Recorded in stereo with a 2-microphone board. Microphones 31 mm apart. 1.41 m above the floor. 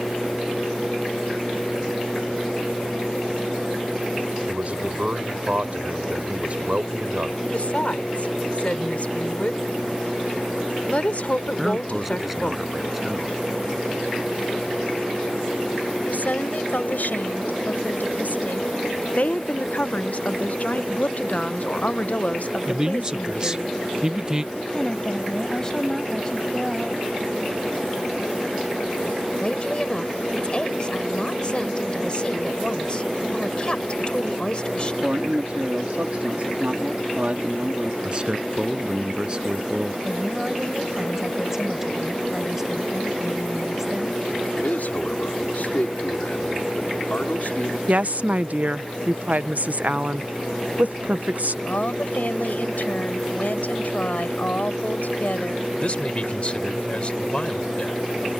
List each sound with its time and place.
4.5 s a man speaking: 50° right (ahead or behind)
7.5 s a woman speaking: 50° left (ahead or behind)
11.6 s a man speaking: 10° right (ahead or behind)
16.1 s a woman speaking: 70° left (ahead or behind)
19.2 s a woman speaking: 55° left (ahead or behind)
22.7 s a man speaking: 25° right (ahead or behind)
24.5 s a woman speaking: 25° left (ahead or behind)
29.4 s a woman speaking: 35° left (ahead or behind)
35.0 s a man speaking: 55° right (ahead or behind)
38.0 s a man speaking: 30° right (ahead or behind)
40.0 s a woman speaking: 15° right (ahead or behind)
44.6 s a man speaking: 65° left (ahead or behind)
47.9 s a woman speaking: 60° right (ahead or behind)
51.6 s a woman speaking: 65° left (ahead or behind)
55.8 s a man speaking: 40° left (ahead or behind)